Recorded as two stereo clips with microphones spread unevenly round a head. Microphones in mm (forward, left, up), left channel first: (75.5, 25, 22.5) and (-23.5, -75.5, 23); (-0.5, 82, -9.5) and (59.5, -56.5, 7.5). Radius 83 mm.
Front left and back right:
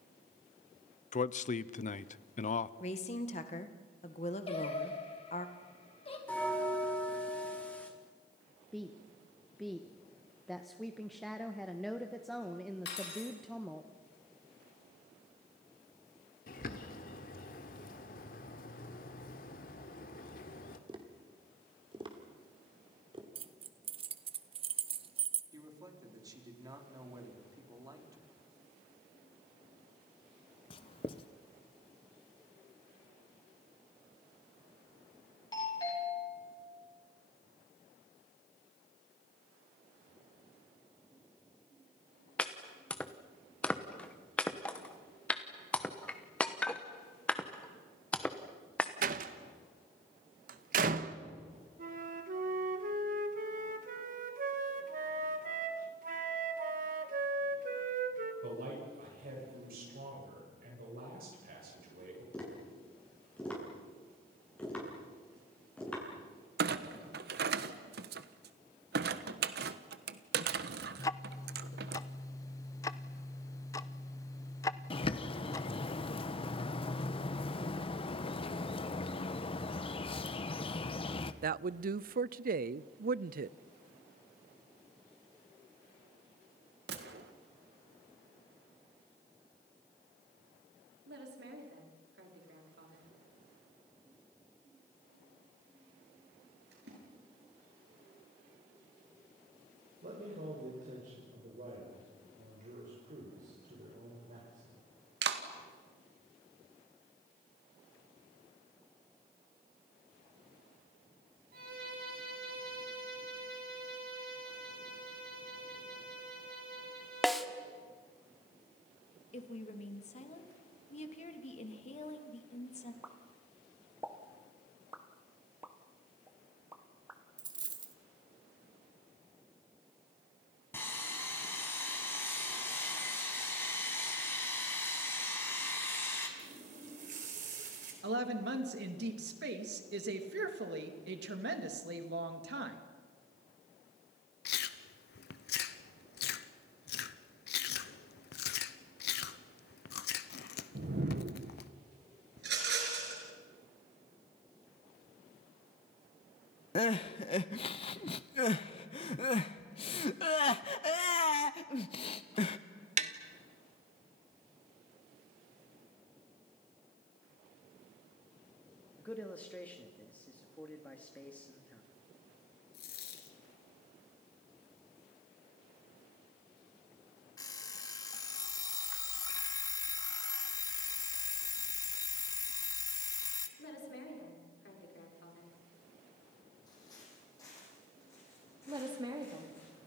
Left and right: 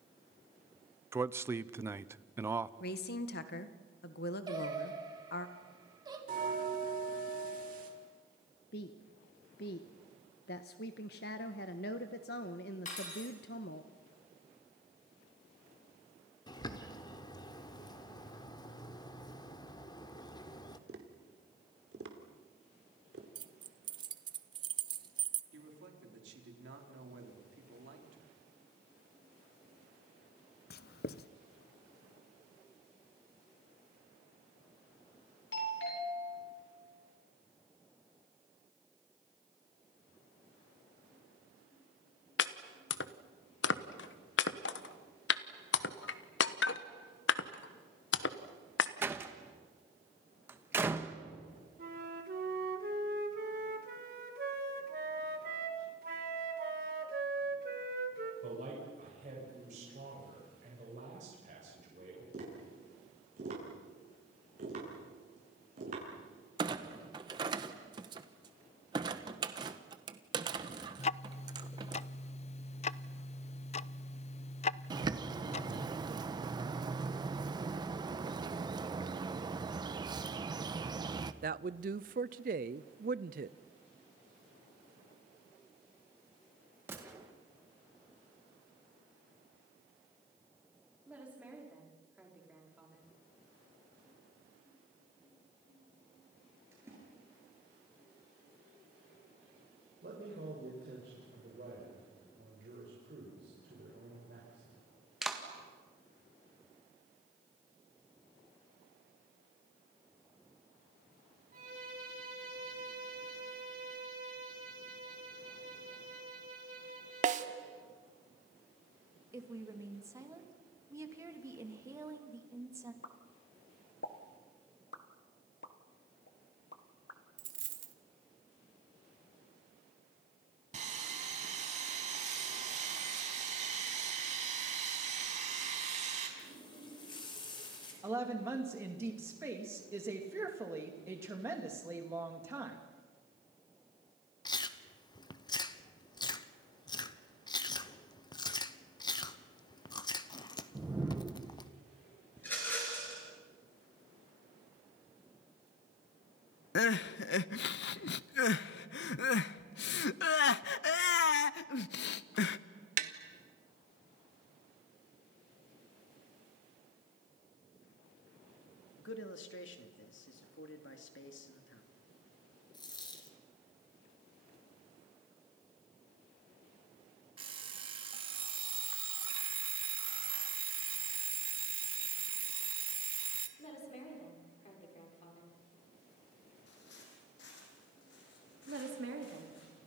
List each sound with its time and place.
1.1 s a man speaking: 10° left, 0.8 m
2.8 s a woman speaking: 100° left, 1.7 m
4.5 s singing: 5° right, 4 m
6.3 s a bell: 35° right, 4.5 m
8.7 s a woman speaking: 135° left, 1.0 m
12.8 s cutlery clinking: 75° left, 7.5 m
16.5 s a bird: 50° left, 1.8 m
20.9 s tapping: 80° right, 3 m
23.4 s keys jangling: 105° right, 0.9 m
25.5 s a man speaking: 70° right, 4.5 m
30.7 s writing: 105° left, 0.7 m
35.5 s a doorbell: 115° left, 7.5 m
42.4 s chopping: 130° left, 1.0 m
49.0 s a door slam: 135° right, 1.1 m
51.8 s a flute: 110° right, 2.5 m
58.4 s a man speaking: 115° right, 9.5 m
62.3 s tapping: 35° right, 8.5 m
66.6 s a clunk: 130° right, 1.1 m
71.0 s ticking: 105° left, 0.5 m
74.9 s a bird: 5° right, 1.1 m
81.4 s a man speaking: 110° right, 0.6 m
86.9 s a gunshot: 145° right, 2 m
91.0 s a woman speaking: 150° right, 5 m
96.7 s a splash: 140° right, 9 m
100.0 s a man speaking: 105° right, 6 m
105.2 s a clap: 155° right, 2 m
111.5 s a violin: 115° right, 5.5 m
117.2 s a snare drum: 45° right, 1.8 m
119.3 s a woman speaking: 5° left, 3 m
123.0 s a pop: 145° left, 1.4 m
127.4 s a dropped coin: 80° right, 2 m
130.7 s sawing: 30° right, 4.5 m
136.4 s a running tap: straight behind, 4 m
138.0 s a woman speaking: 145° right, 2.5 m
144.4 s chewing: 50° left, 1.0 m
150.8 s a whoosh: 140° right, 0.9 m
152.4 s a rattle: 165° right, 6 m
156.8 s crying: 105° left, 0.6 m
163.0 s tapping: 100° right, 1.4 m
169.0 s a man speaking: 125° left, 2.5 m
172.7 s a dropped coin: 50° left, 3 m
177.4 s an alarm clock: 20° right, 1.7 m
183.6 s a woman speaking: 65° left, 6 m
186.7 s footsteps: 115° left, 5 m; by 189.7 s 120° left, 8 m
188.7 s a woman speaking: 75° right, 4 m